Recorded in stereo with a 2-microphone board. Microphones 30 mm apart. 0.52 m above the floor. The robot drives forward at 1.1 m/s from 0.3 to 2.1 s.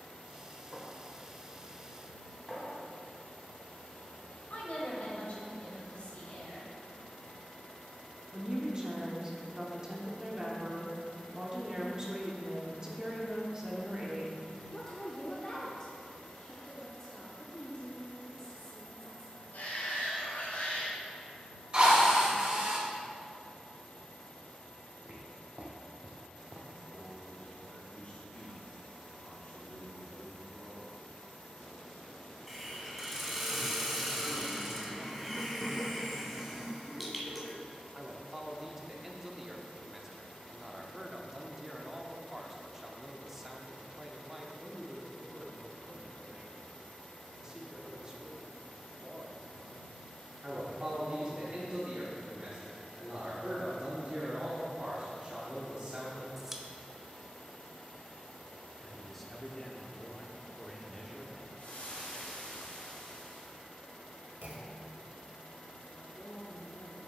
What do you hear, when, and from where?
0.7 s a clink: 5° right (ahead or behind), 1.1 m
4.5 s a woman speaking: 60° left (ahead or behind), 2.5 m
8.3 s a woman speaking: 20° right (ahead or behind), 1.1 m
14.7 s a woman speaking: 25° left (ahead or behind), 0.8 m
19.5 s a shout: 70° left (ahead or behind), 3 m
21.7 s a drill: 30° right (ahead or behind), 2 m
25.1 s footsteps: 50° right (ahead or behind), 1.5 m; by 26.7 s 65° right (ahead or behind), 1.1 m
26.9 s a man speaking: 45° left (ahead or behind), 1.5 m
32.5 s a hiss: 10° right (ahead or behind), 1.4 m
38.0 s a man speaking: 10° right (ahead or behind), 0.7 m
44.6 s a man speaking: 20° right (ahead or behind), 0.9 m
50.4 s a man speaking: 30° right (ahead or behind), 1.2 m
56.4 s a pop: 15° right (ahead or behind), 0.7 m
58.8 s a man speaking: 10° left (ahead or behind), 1.0 m
61.6 s frying: 60° left (ahead or behind), 3 m
64.4 s a clunk: 70° right (ahead or behind), 1.1 m
66.0 s a man speaking: 35° left (ahead or behind), 1.3 m